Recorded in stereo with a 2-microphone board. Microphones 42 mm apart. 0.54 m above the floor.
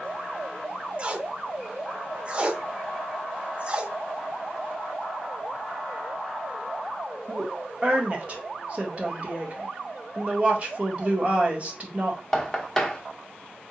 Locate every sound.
1.0 s tape being pulled: 25° right (ahead or behind), 0.6 m
7.3 s a woman speaking: 30° right (ahead or behind), 1.6 m
12.3 s knocking: 10° left (ahead or behind), 0.9 m